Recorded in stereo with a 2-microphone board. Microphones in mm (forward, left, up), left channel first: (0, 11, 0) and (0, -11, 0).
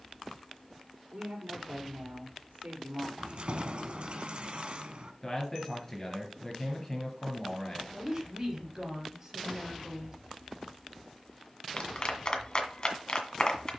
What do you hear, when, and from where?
1.1 s a woman speaking: 75° right (ahead or behind), 4 m
3.2 s keys jangling: 50° right (ahead or behind), 1.0 m
5.2 s a man speaking: 20° left (ahead or behind), 3.5 m
7.9 s a woman speaking: 20° right (ahead or behind), 5 m
11.8 s a clap: 40° left (ahead or behind), 1.8 m